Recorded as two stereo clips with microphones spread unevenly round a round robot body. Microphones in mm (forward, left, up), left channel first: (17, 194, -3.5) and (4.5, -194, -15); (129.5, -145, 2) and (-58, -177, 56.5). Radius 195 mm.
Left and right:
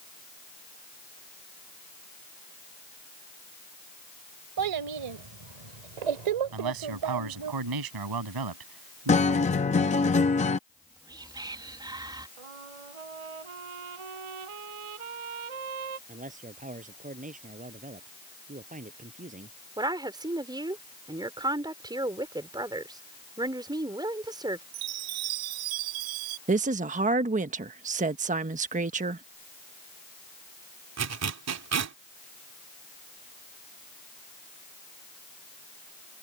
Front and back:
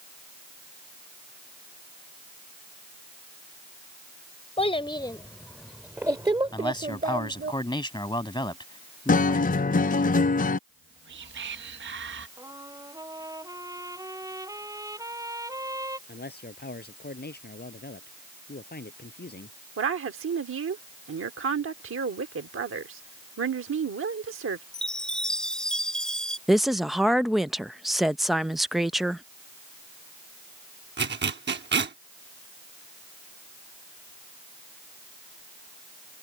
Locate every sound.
4.6 s a child speaking: 50° right; by 7.5 s 135° right
6.5 s a man speaking: 60° right
9.1 s a guitar: 15° left
10.7 s whispering: 165° right
12.4 s a trumpet: 100° right
16.1 s a man speaking: 20° right
19.8 s a woman speaking: 170° right
24.7 s a chime: 80° right
26.5 s a woman speaking: 50° right
31.0 s a zipper: 140° right